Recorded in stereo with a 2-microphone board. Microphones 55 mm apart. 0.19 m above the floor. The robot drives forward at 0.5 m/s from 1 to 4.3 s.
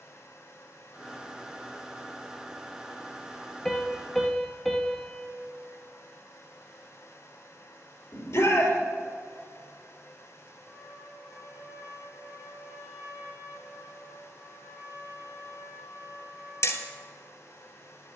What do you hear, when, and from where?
3.6 s a piano: 5° left (ahead or behind), 1.2 m
8.1 s a shout: 60° left (ahead or behind), 4 m
10.7 s a trumpet: 10° right (ahead or behind), 5.5 m
16.6 s hammering: 70° left (ahead or behind), 1.5 m